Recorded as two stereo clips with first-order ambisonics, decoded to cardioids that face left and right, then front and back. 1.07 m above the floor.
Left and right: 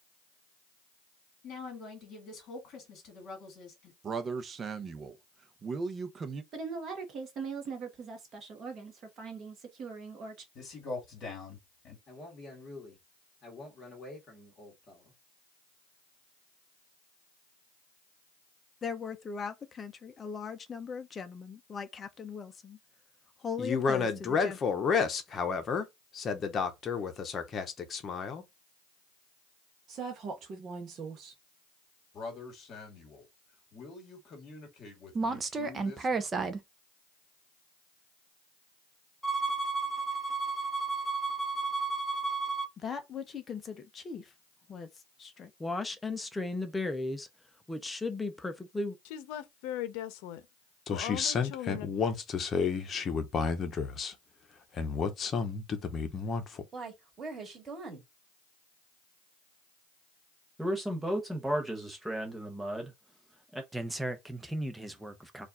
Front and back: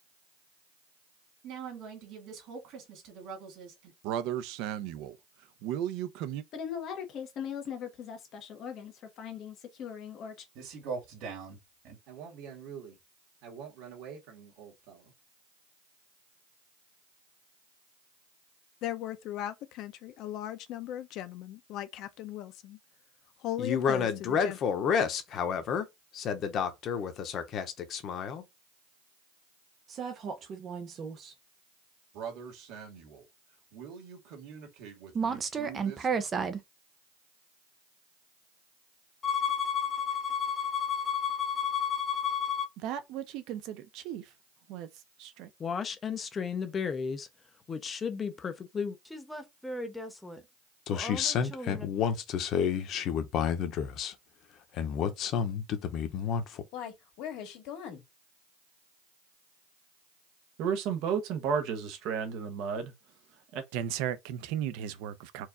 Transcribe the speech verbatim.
Now I'm going to give this whole Christmas to the Ruggleses and... Brother Samuel, will you communicate... But in the latter case, the males never possess special organs for finding, securing, or... This he gulped down, and... I won't be unruly. I won't run away from you, old fellow. There were throughout the country a large number of gentlemen, like Captain Wilson, wholly You run a dreadful risk, however, said the doctor with a sarcastic smile. Serve hot with wine sauce. Brother Samuel, will you communicate with Monster me and Parricide? That which he considered chief was strain. Wash and strain the berries, which should be perfectly... She's left very desolate. So she sent at once to say she would buy the dress. And what sum did the maiden want for? Why, where has she gone? There were some boats and barges astrand in the mud. Dansaert continued his work of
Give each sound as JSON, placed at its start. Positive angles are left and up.
{"t": 1.4, "sound": "a woman speaking", "azimuth_deg": 140, "distance_m": 2.5}
{"t": 4.0, "sound": "a man speaking", "azimuth_deg": -155, "distance_m": 0.6}
{"t": 6.5, "sound": "a woman speaking", "azimuth_deg": -40, "distance_m": 1.3}
{"t": 10.6, "sound": "a man speaking", "azimuth_deg": 145, "distance_m": 2.5}
{"t": 12.1, "sound": "a man speaking", "azimuth_deg": 150, "distance_m": 1.7}
{"t": 18.8, "sound": "a woman speaking", "azimuth_deg": 20, "distance_m": 0.5}
{"t": 23.6, "sound": "a man speaking", "azimuth_deg": 35, "distance_m": 0.8}
{"t": 29.9, "sound": "a woman speaking", "azimuth_deg": -135, "distance_m": 0.8}
{"t": 32.1, "sound": "a man speaking", "azimuth_deg": 150, "distance_m": 1.9}
{"t": 35.1, "sound": "a woman speaking", "azimuth_deg": -135, "distance_m": 0.6}
{"t": 39.2, "sound": "a violin", "azimuth_deg": -10, "distance_m": 0.9}
{"t": 42.8, "sound": "a woman speaking", "azimuth_deg": 155, "distance_m": 0.7}
{"t": 45.6, "sound": "a woman speaking", "azimuth_deg": 15, "distance_m": 0.5}
{"t": 49.0, "sound": "a woman speaking", "azimuth_deg": 85, "distance_m": 0.7}
{"t": 50.9, "sound": "a man speaking", "azimuth_deg": 30, "distance_m": 0.8}
{"t": 56.7, "sound": "a woman speaking", "azimuth_deg": -20, "distance_m": 1.8}
{"t": 60.6, "sound": "a man speaking", "azimuth_deg": -175, "distance_m": 1.0}
{"t": 63.7, "sound": "a man speaking", "azimuth_deg": -175, "distance_m": 0.6}